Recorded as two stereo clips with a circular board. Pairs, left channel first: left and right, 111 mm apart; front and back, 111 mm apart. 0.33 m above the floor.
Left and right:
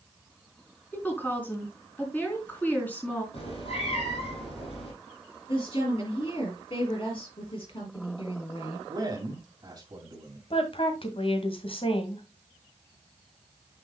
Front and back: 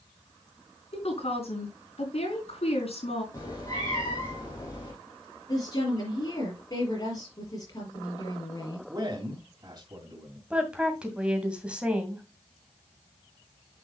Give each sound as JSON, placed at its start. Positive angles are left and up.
{"t": 0.9, "sound": "a woman speaking", "azimuth_deg": 15, "distance_m": 3.5}
{"t": 3.3, "sound": "a cat meowing", "azimuth_deg": 55, "distance_m": 4.5}
{"t": 5.5, "sound": "a woman speaking", "azimuth_deg": 50, "distance_m": 6.5}
{"t": 8.9, "sound": "a man speaking", "azimuth_deg": -135, "distance_m": 2.5}
{"t": 10.5, "sound": "a woman speaking", "azimuth_deg": 100, "distance_m": 2.0}